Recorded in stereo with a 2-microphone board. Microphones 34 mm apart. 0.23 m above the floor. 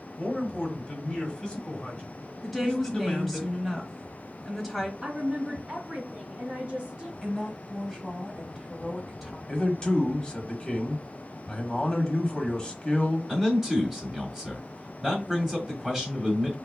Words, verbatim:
More important than mere physical hygiene. The day was named soon enough, and the tide... I remembered everything, and I just... In that bourgeois and heroic time... Hitherto, said the king, I have honored you for your skill... And then too, said the officer, that brings up the question of admit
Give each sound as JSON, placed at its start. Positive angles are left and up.
{"t": 0.2, "sound": "a man speaking", "side_deg": 25, "distance_m": 1.6}
{"t": 2.4, "sound": "a woman speaking", "side_deg": 0, "distance_m": 1.0}
{"t": 5.0, "sound": "a woman speaking", "side_deg": -35, "distance_m": 1.6}
{"t": 7.2, "sound": "a woman speaking", "side_deg": -5, "distance_m": 1.5}
{"t": 9.5, "sound": "a man speaking", "side_deg": 25, "distance_m": 1.0}
{"t": 13.3, "sound": "a man speaking", "side_deg": -15, "distance_m": 1.4}